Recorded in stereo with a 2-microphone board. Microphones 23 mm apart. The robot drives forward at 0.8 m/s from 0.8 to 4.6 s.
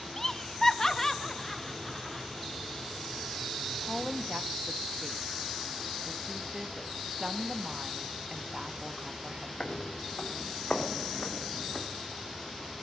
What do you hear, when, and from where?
0.2 s laughter: 20° left (ahead or behind), 0.6 m; by 2.3 s 10° left (ahead or behind), 1.4 m
3.8 s a woman speaking: 30° right (ahead or behind), 1.0 m; by 9.5 s 35° right (ahead or behind), 1.0 m
9.6 s footsteps: 55° left (ahead or behind), 1.9 m; by 11.9 s 10° left (ahead or behind), 2 m